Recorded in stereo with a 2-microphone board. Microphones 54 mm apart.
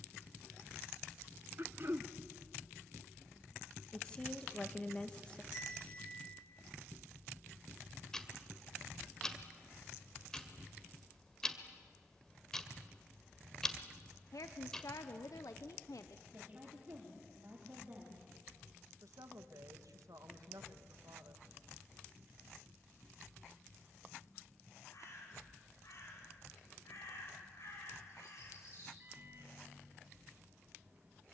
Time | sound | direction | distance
1.6 | throat clearing | 40° right (ahead or behind) | 0.9 m
3.9 | a woman speaking | 15° left (ahead or behind) | 1.6 m
5.5 | a bell | 80° left | 9.5 m
8.1 | ticking | 10° left (ahead or behind) | 1.8 m
14.3 | a woman speaking | 80° left | 1.1 m
16.3 | a woman speaking | 30° right (ahead or behind) | 4 m
19.0 | a woman speaking | 85° right | 2 m
24.9 | a bird | 65° left (ahead or behind) | 7.5 m
29.0 | a microwave | 30° right (ahead or behind) | 3.5 m